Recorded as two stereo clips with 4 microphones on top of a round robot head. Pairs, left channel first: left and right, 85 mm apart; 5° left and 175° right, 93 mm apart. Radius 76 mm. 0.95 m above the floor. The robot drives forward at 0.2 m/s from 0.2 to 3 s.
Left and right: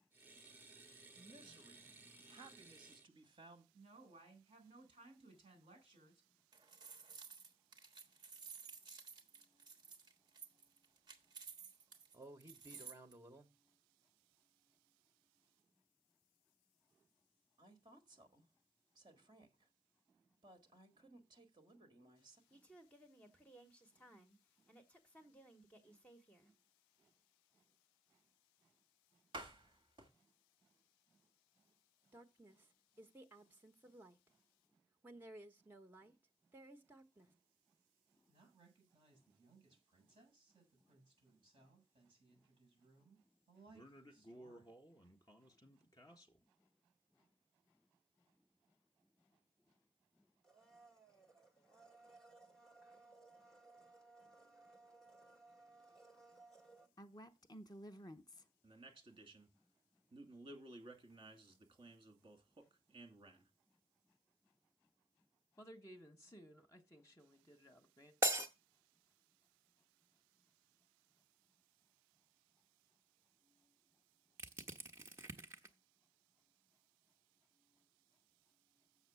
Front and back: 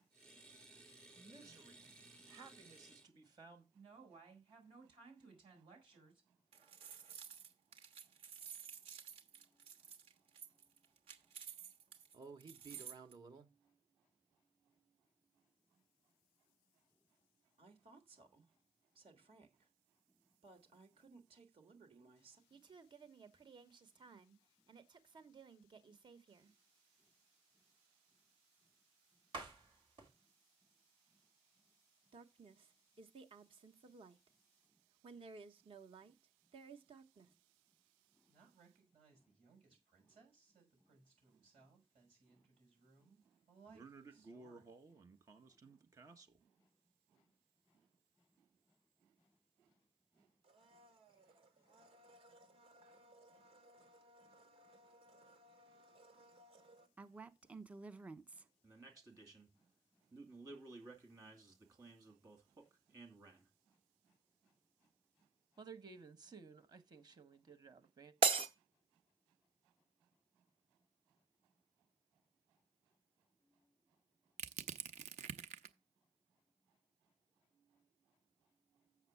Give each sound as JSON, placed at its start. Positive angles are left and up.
{"t": 1.2, "sound": "a man speaking", "azimuth_deg": -115, "distance_m": 1.6}
{"t": 3.7, "sound": "a woman speaking", "azimuth_deg": -130, "distance_m": 4.0}
{"t": 6.5, "sound": "keys jangling", "azimuth_deg": -140, "distance_m": 1.1}
{"t": 12.1, "sound": "a man speaking", "azimuth_deg": -145, "distance_m": 1.2}
{"t": 17.6, "sound": "a woman speaking", "azimuth_deg": -140, "distance_m": 1.8}
{"t": 22.5, "sound": "a woman speaking", "azimuth_deg": 160, "distance_m": 1.2}
{"t": 29.3, "sound": "a door slam", "azimuth_deg": -130, "distance_m": 1.7}
{"t": 32.1, "sound": "a woman speaking", "azimuth_deg": -160, "distance_m": 1.0}
{"t": 38.3, "sound": "a woman speaking", "azimuth_deg": -140, "distance_m": 6.0}
{"t": 43.7, "sound": "a man speaking", "azimuth_deg": 135, "distance_m": 1.6}
{"t": 50.4, "sound": "a blender", "azimuth_deg": 175, "distance_m": 1.7}
{"t": 57.0, "sound": "a woman speaking", "azimuth_deg": 110, "distance_m": 0.9}
{"t": 58.6, "sound": "a man speaking", "azimuth_deg": -120, "distance_m": 2.5}
{"t": 65.6, "sound": "a woman speaking", "azimuth_deg": 145, "distance_m": 1.3}
{"t": 68.2, "sound": "breaking glass", "azimuth_deg": -160, "distance_m": 0.6}
{"t": 74.4, "sound": "crushing", "azimuth_deg": -160, "distance_m": 0.6}